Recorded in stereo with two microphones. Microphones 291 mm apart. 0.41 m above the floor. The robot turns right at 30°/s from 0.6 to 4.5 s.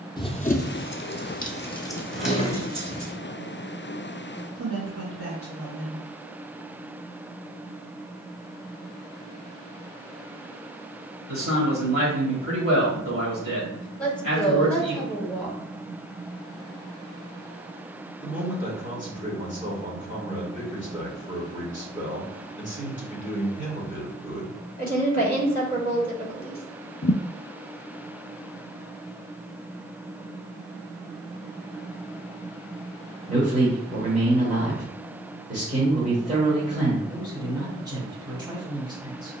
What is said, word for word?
So that's what that's happened. The sun was enlivening me pretty well, though I was dead. Afterwards, Let's he have a walk. The moment I concentrate myself on Comrade Bickersdyke for a brief spell and seem to be doing him a bit of good. Attended by inseparable difficulties. No flea will remain alive. The skin will be thoroughly cleansed. Those who do not object to a trifling expense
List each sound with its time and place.
0.2 s running footsteps: 15° left (ahead or behind), 0.5 m; by 3.1 s 35° right (ahead or behind), 1.5 m
2.1 s a drawer: 40° left (ahead or behind), 0.7 m; by 2.7 s 60° left (ahead or behind), 0.7 m
4.5 s a woman speaking: 50° right (ahead or behind), 1.6 m
11.3 s a man speaking: 50° right (ahead or behind), 1.6 m
14.0 s a woman speaking: 5° left (ahead or behind), 1.0 m
18.2 s a man speaking: 25° right (ahead or behind), 1.4 m
24.8 s a woman speaking: 30° right (ahead or behind), 1.7 m
27.0 s a thud: 45° left (ahead or behind), 0.6 m
33.3 s a man speaking: 25° right (ahead or behind), 1.3 m
37.1 s a man speaking: 15° right (ahead or behind), 1.2 m